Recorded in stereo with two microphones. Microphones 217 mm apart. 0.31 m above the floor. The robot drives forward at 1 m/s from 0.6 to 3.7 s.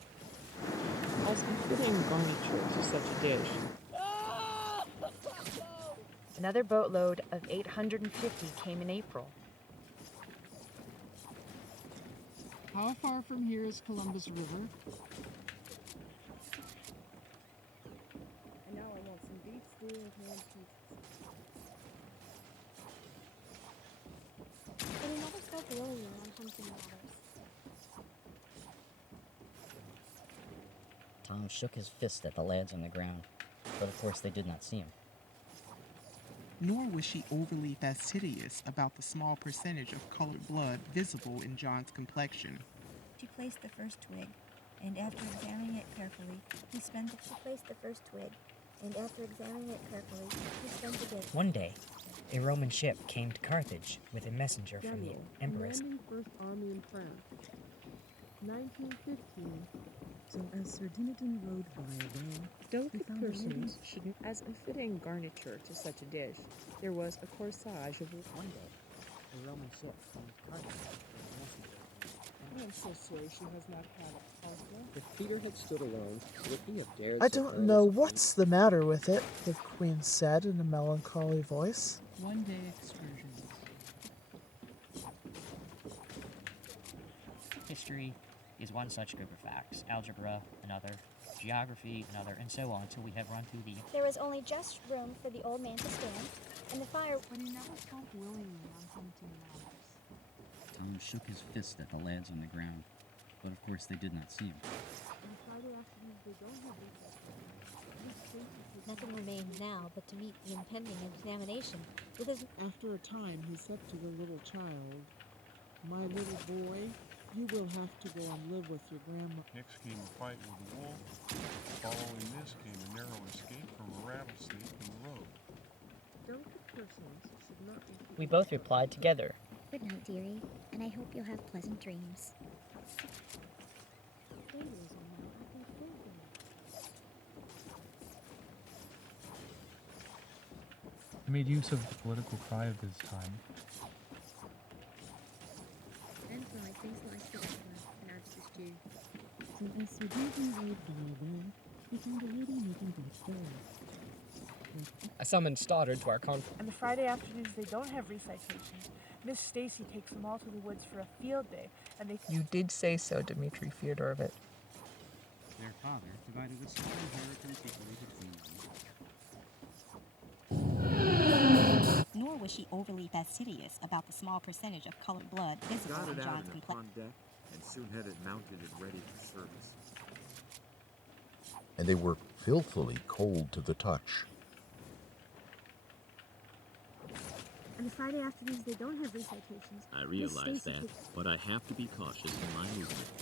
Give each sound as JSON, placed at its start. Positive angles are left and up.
{"t": 1.2, "sound": "a woman speaking", "side_deg": -20}
{"t": 3.9, "sound": "crying", "side_deg": 5}
{"t": 6.4, "sound": "a woman speaking", "side_deg": -5}
{"t": 12.7, "sound": "a woman speaking", "side_deg": 35}
{"t": 18.7, "sound": "a woman speaking", "side_deg": 40}
{"t": 25.0, "sound": "a woman speaking", "side_deg": 15}
{"t": 31.2, "sound": "a man speaking", "side_deg": 35}
{"t": 36.6, "sound": "a woman speaking", "side_deg": 50}
{"t": 43.2, "sound": "a woman speaking", "side_deg": 35}
{"t": 47.3, "sound": "a woman speaking", "side_deg": -15}
{"t": 51.3, "sound": "a man speaking", "side_deg": 35}
{"t": 54.8, "sound": "a woman speaking", "side_deg": 65}
{"t": 60.3, "sound": "a woman speaking", "side_deg": 15}
{"t": 62.7, "sound": "a woman speaking", "side_deg": -45}
{"t": 64.2, "sound": "a woman speaking", "side_deg": 15}
{"t": 68.3, "sound": "a man speaking", "side_deg": 20}
{"t": 72.5, "sound": "a woman speaking", "side_deg": 45}
{"t": 75.0, "sound": "a man speaking", "side_deg": 25}
{"t": 77.2, "sound": "a woman speaking", "side_deg": 15}
{"t": 82.2, "sound": "a woman speaking", "side_deg": 50}
{"t": 87.7, "sound": "a man speaking", "side_deg": 35}
{"t": 93.9, "sound": "a woman speaking", "side_deg": 30}
{"t": 97.3, "sound": "a woman speaking", "side_deg": 0}
{"t": 100.7, "sound": "a man speaking", "side_deg": 55}
{"t": 105.2, "sound": "a woman speaking", "side_deg": 85}
{"t": 108.9, "sound": "a woman speaking", "side_deg": 25}
{"t": 112.6, "sound": "a woman speaking", "side_deg": -70}
{"t": 119.5, "sound": "a man speaking", "side_deg": 5}
{"t": 126.3, "sound": "a woman speaking", "side_deg": 60}
{"t": 128.2, "sound": "a man speaking", "side_deg": -30}
{"t": 129.7, "sound": "a woman speaking", "side_deg": 0}
{"t": 134.5, "sound": "a woman speaking", "side_deg": 60}
{"t": 141.3, "sound": "a man speaking", "side_deg": -5}
{"t": 146.3, "sound": "a woman speaking", "side_deg": -45}
{"t": 149.6, "sound": "a woman speaking", "side_deg": -70}
{"t": 155.2, "sound": "a man speaking", "side_deg": -40}
{"t": 156.6, "sound": "a woman speaking", "side_deg": -10}
{"t": 162.3, "sound": "a woman speaking", "side_deg": 0}
{"t": 165.6, "sound": "a man speaking", "side_deg": -50}
{"t": 170.5, "sound": "a door slam", "side_deg": -40}
{"t": 172.1, "sound": "a woman speaking", "side_deg": 30}
{"t": 175.7, "sound": "a man speaking", "side_deg": -10}
{"t": 181.8, "sound": "a man speaking", "side_deg": 20}
{"t": 187.8, "sound": "a woman speaking", "side_deg": 15}
{"t": 189.9, "sound": "a man speaking", "side_deg": -25}